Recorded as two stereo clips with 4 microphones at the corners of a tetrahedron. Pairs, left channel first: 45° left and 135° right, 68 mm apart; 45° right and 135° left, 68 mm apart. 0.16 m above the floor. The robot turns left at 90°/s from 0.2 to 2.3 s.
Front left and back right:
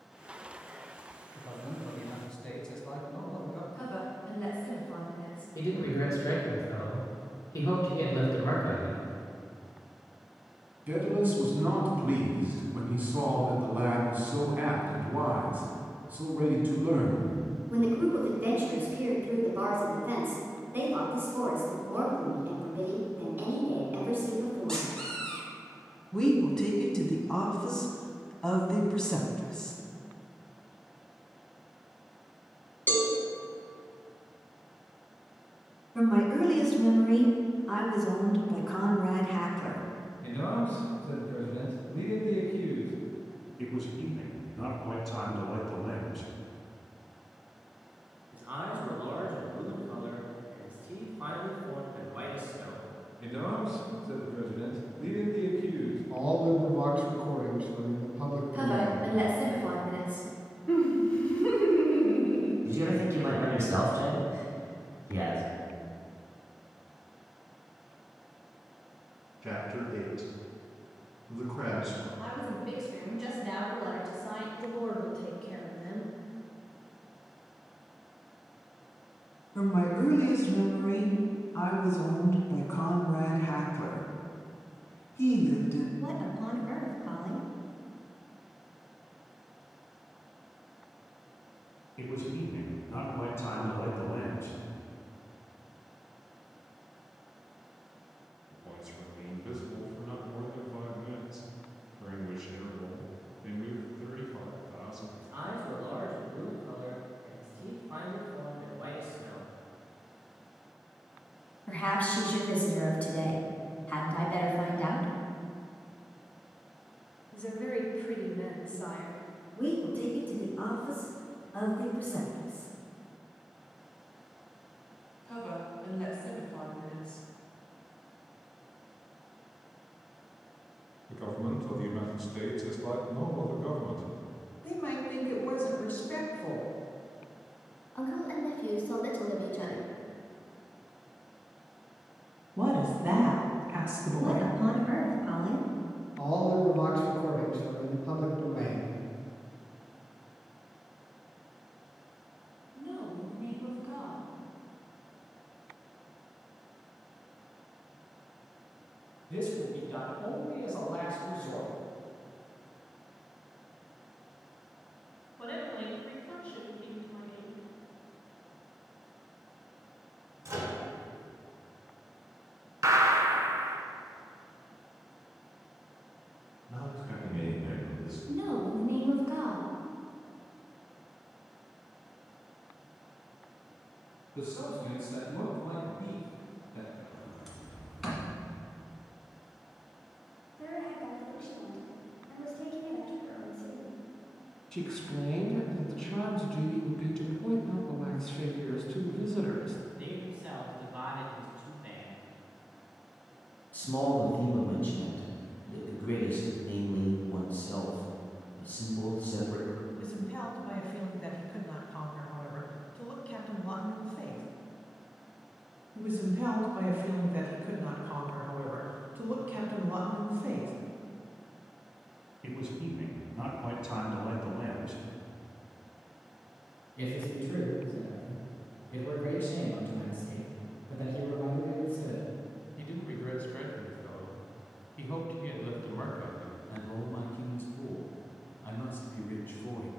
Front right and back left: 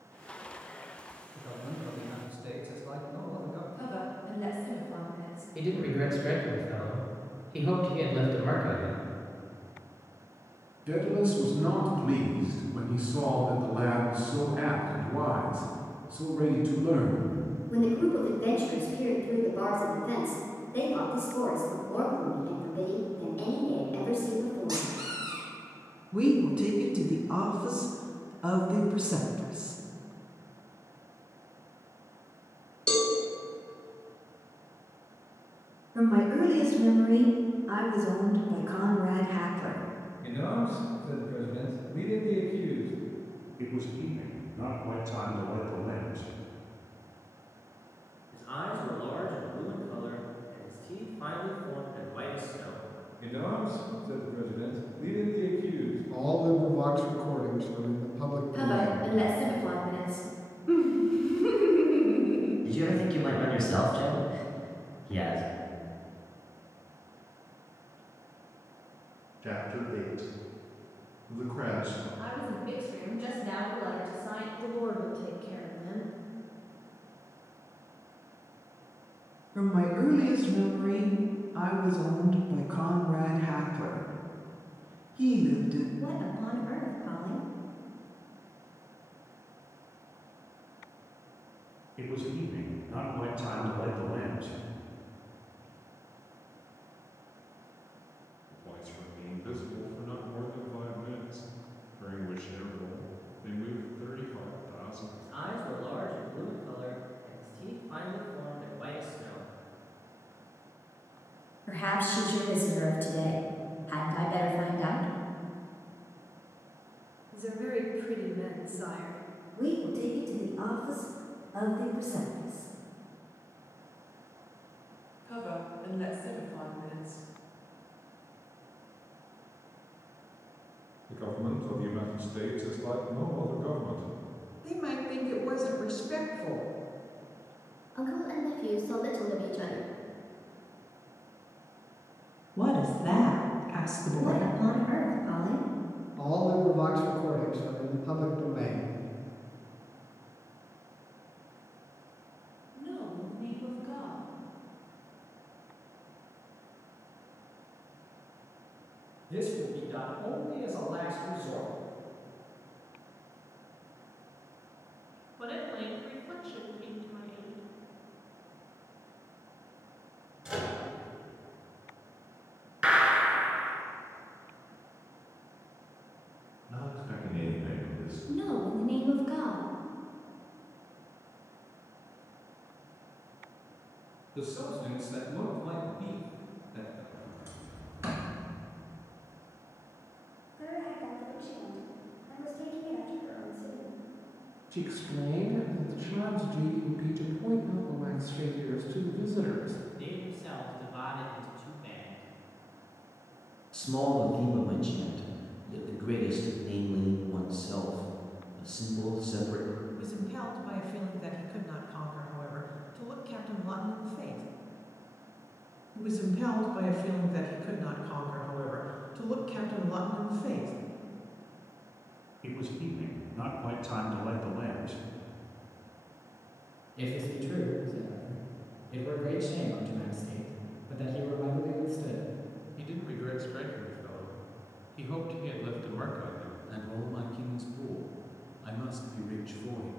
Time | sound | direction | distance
1.4 | a man speaking | 165° right | 1.3 m
3.7 | a woman speaking | 10° right | 2 m
5.5 | a man speaking | 50° left | 2 m
10.9 | a man speaking | 175° right | 1.5 m
17.7 | a woman speaking | 90° right | 1.9 m
24.7 | a squeak | 125° left | 1.4 m
26.1 | a woman speaking | 100° left | 1.0 m
32.9 | a cowbell | 15° left | 1.1 m
36.0 | a woman speaking | 130° left | 1.4 m
40.2 | a man speaking | 5° right | 2 m
43.6 | a man speaking | 130° left | 2 m
48.3 | a man speaking | 85° right | 1.6 m
53.2 | a man speaking | 145° left | 1.7 m
56.1 | a man speaking | 135° right | 1.0 m
58.5 | a woman speaking | 95° right | 1.9 m
60.7 | laughter | 10° left | 1.1 m
62.6 | a man speaking | 120° right | 1.9 m
69.4 | a man speaking | 145° left | 1.4 m
72.2 | a woman speaking | 140° left | 1.2 m
74.6 | a woman speaking | 5° right | 1.1 m
79.5 | a woman speaking | 70° left | 1.5 m
86.0 | a woman speaking | 55° right | 1.2 m
92.0 | a man speaking | 70° left | 1.9 m
98.5 | a man speaking | 65° right | 1.0 m
105.2 | a man speaking | 160° right | 1.2 m
111.7 | a woman speaking | 10° right | 1.3 m
117.3 | a woman speaking | 95° left | 1.2 m
119.6 | a woman speaking | 105° left | 1.9 m
125.2 | a woman speaking | 20° right | 1.7 m
131.1 | a man speaking | 135° left | 1.3 m
134.6 | a woman speaking | 25° left | 1.3 m
137.9 | a woman speaking | 5° left | 1.3 m
142.6 | a woman speaking | 115° right | 1.2 m
144.2 | a woman speaking | 155° left | 1.8 m
146.2 | a man speaking | 10° left | 1.1 m
152.7 | a woman speaking | straight behind | 2 m
159.3 | a man speaking | 105° left | 1.6 m
165.4 | a woman speaking | 55° left | 1.2 m
170.4 | a microwave | 150° right | 1.5 m
172.8 | a gunshot | 155° right | 0.5 m
176.7 | a man speaking | 155° left | 1.3 m
178.3 | a woman speaking | 130° right | 1.2 m
184.3 | a man speaking | 55° left | 1.7 m
187.1 | a sliding door | 135° left | 1.5 m
190.6 | a woman speaking | 25° right | 1.5 m
194.7 | a woman speaking | 125° left | 1.4 m
200.0 | a man speaking | 115° right | 1.5 m
203.7 | a man speaking | 15° left | 1.2 m
209.9 | a woman speaking | 20° left | 1.0 m
215.9 | a woman speaking | 150° right | 1.4 m
222.4 | a man speaking | 175° right | 1.0 m
227.0 | a man speaking | 35° left | 1.8 m
232.8 | a man speaking | 30° left | 1.0 m
236.7 | a man speaking | 35° left | 1.2 m